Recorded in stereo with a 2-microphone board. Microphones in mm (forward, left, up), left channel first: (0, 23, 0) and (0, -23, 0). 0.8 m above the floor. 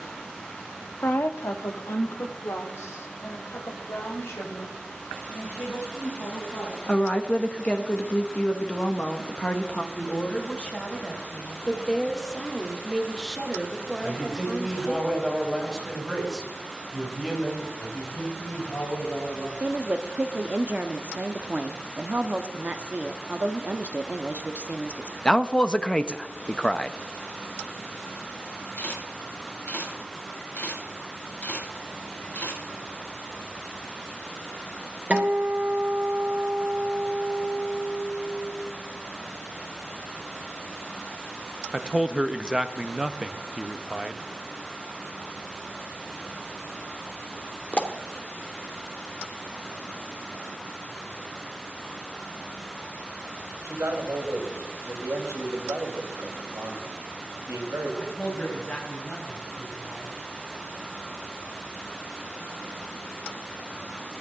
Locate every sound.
1.0 s a woman speaking: 60° left (ahead or behind), 1.2 m; by 6.8 s 85° left, 6.5 m
6.9 s a woman speaking: 30° left (ahead or behind), 1.2 m
9.9 s a woman speaking: 35° left (ahead or behind), 5 m
11.7 s a woman speaking: 15° left (ahead or behind), 2.5 m
14.0 s a man speaking: 5° left (ahead or behind), 5.5 m
17.8 s a man speaking: 55° left (ahead or behind), 6 m
19.6 s a woman speaking: 35° right (ahead or behind), 1.1 m
25.2 s a man speaking: 20° left (ahead or behind), 0.6 m
28.8 s a camera shutter: 45° left (ahead or behind), 6.5 m
35.1 s a guitar: 25° right (ahead or behind), 2.0 m
41.7 s a man speaking: 15° right (ahead or behind), 0.7 m
47.7 s a pop: 25° left (ahead or behind), 1.3 m
53.6 s a man speaking: 85° right, 3.5 m
58.0 s a man speaking: 55° left (ahead or behind), 6 m